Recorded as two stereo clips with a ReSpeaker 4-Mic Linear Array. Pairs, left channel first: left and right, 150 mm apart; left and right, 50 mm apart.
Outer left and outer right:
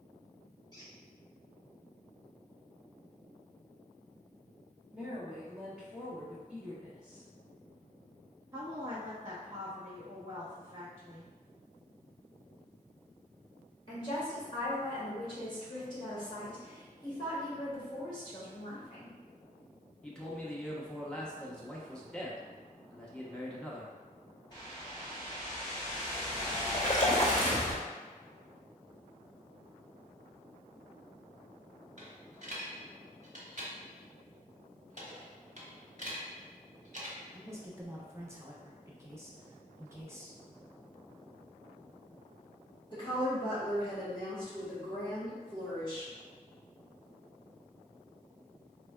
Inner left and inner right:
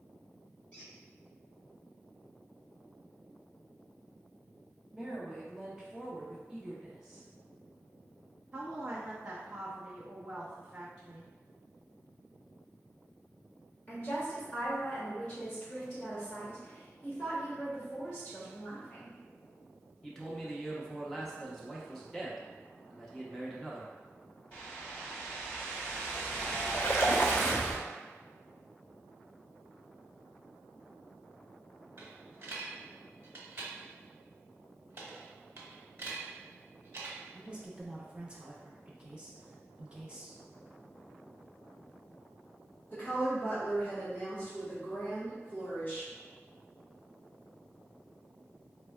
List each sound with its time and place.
0.7 s a squeak: 25° left (ahead or behind), 1.8 m
4.9 s a woman speaking: 10° right (ahead or behind), 1.0 m
8.5 s a woman speaking: 15° right (ahead or behind), 0.9 m
13.9 s a woman speaking: 30° left (ahead or behind), 1.3 m
20.0 s a man speaking: 5° left (ahead or behind), 0.8 m
24.5 s a whoosh: 25° left (ahead or behind), 1.6 m
26.7 s a splash: 50° left (ahead or behind), 0.7 m
32.0 s a dropped coin: 55° right (ahead or behind), 1.0 m
37.3 s a woman speaking: 20° right (ahead or behind), 0.7 m
42.9 s a woman speaking: 35° left (ahead or behind), 1.6 m